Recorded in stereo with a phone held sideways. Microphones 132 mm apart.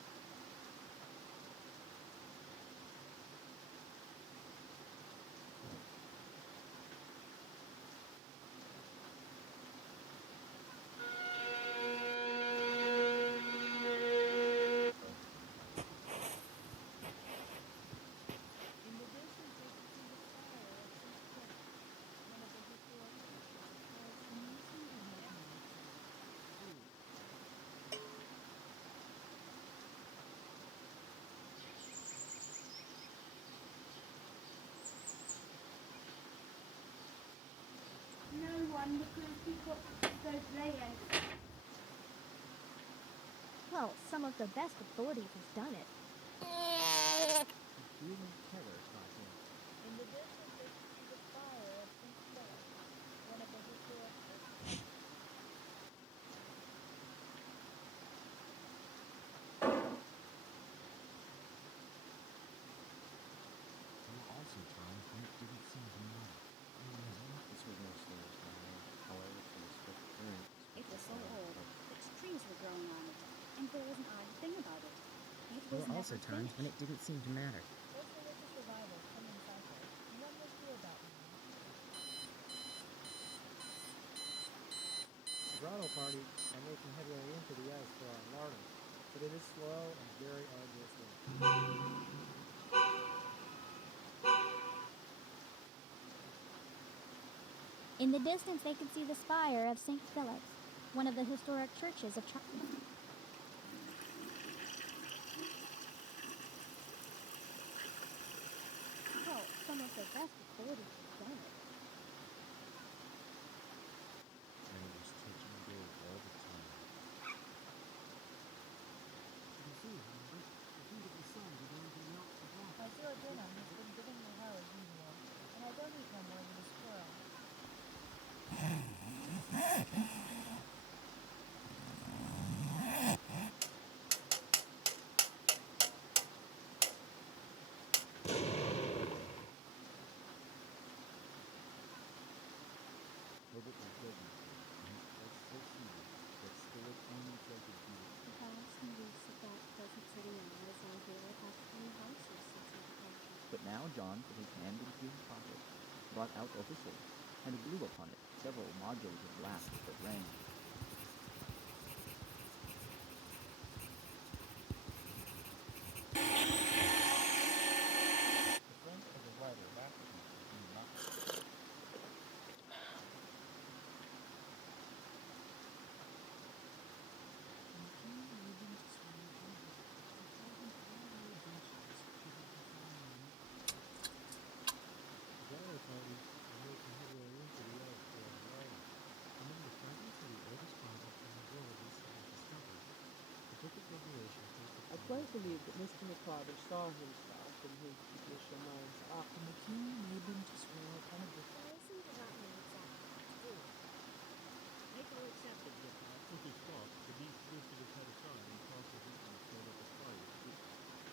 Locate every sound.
5.6 s a thud: 20° left (ahead or behind)
11.0 s a violin: 50° left (ahead or behind)
15.0 s footsteps: 50° right (ahead or behind); by 18.7 s 65° right (ahead or behind)
18.8 s a woman speaking: 50° left (ahead or behind)
24.3 s a woman speaking: 30° left (ahead or behind)
27.9 s a bell: 20° right (ahead or behind)
31.6 s a bird: 85° right
38.2 s a child speaking: 10° right (ahead or behind)
43.7 s a woman speaking: 5° left (ahead or behind)
46.4 s a baby crying: 10° left (ahead or behind)
47.8 s a man speaking: 40° right (ahead or behind)
49.8 s a woman speaking: 65° left (ahead or behind)
54.6 s a whoosh: 60° left (ahead or behind)
59.6 s an explosion: 15° left (ahead or behind)
64.1 s a man speaking: 35° left (ahead or behind)
67.5 s a man speaking: 45° left (ahead or behind)
70.8 s a woman speaking: 60° right (ahead or behind)
75.7 s a man speaking: 25° left (ahead or behind)
77.9 s a woman speaking: 70° right (ahead or behind)
81.9 s an alarm clock: 5° right (ahead or behind)
85.5 s a man speaking: 20° right (ahead or behind)
91.3 s a car horn: 55° left (ahead or behind)
98.0 s a woman speaking: 35° left (ahead or behind)
102.5 s a toilet flushing: 75° left (ahead or behind)
109.2 s a woman speaking: 70° right (ahead or behind)
114.7 s a man speaking: 65° left (ahead or behind)
117.2 s a zipper: 15° left (ahead or behind)
119.6 s a man speaking: 25° right (ahead or behind)
122.8 s a woman speaking: 35° right (ahead or behind)
127.6 s a zipper: 80° left
133.6 s tapping: 45° right (ahead or behind)
138.2 s an explosion: 55° left (ahead or behind)
143.5 s a man speaking: 65° left (ahead or behind)
148.3 s a woman speaking: 70° left (ahead or behind)
153.5 s a man speaking: 25° right (ahead or behind)
159.4 s writing: 60° left (ahead or behind)
166.2 s a blender: 65° left (ahead or behind)
168.7 s a man speaking: 70° right (ahead or behind)
170.9 s a gasp: 5° left (ahead or behind)
177.7 s a woman speaking: 40° left (ahead or behind)
183.5 s a splash: 35° right (ahead or behind)
185.4 s a man speaking: 80° left
189.4 s a man speaking: 55° left (ahead or behind)
194.9 s a woman speaking: 55° left (ahead or behind)
199.3 s a woman speaking: 35° right (ahead or behind)
201.5 s a woman speaking: 15° left (ahead or behind)
204.9 s a man speaking: 60° left (ahead or behind)
206.3 s a man speaking: 55° left (ahead or behind)